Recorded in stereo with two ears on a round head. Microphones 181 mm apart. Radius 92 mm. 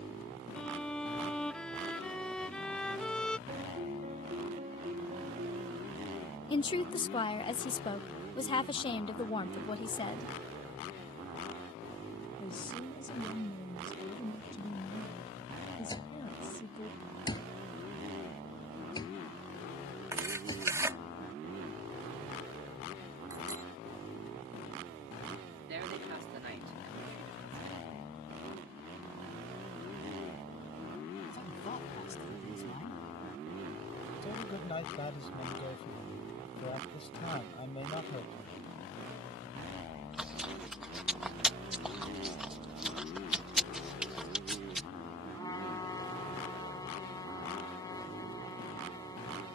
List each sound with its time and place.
0.6 s a violin: 5° left (ahead or behind)
3.5 s a piano: 30° right (ahead or behind)
6.5 s a woman speaking: 25° left (ahead or behind)
12.4 s a woman speaking: 25° left (ahead or behind)
15.9 s an alarm clock: 20° left (ahead or behind)
20.1 s tearing paper: 15° right (ahead or behind)
23.3 s a bicycle bell: 15° right (ahead or behind)
25.7 s a man speaking: 60° right (ahead or behind)
31.3 s a man speaking: 35° left (ahead or behind)
34.2 s a man speaking: 30° left (ahead or behind)
39.6 s chewing: 5° right (ahead or behind)
45.3 s a trumpet: 20° left (ahead or behind)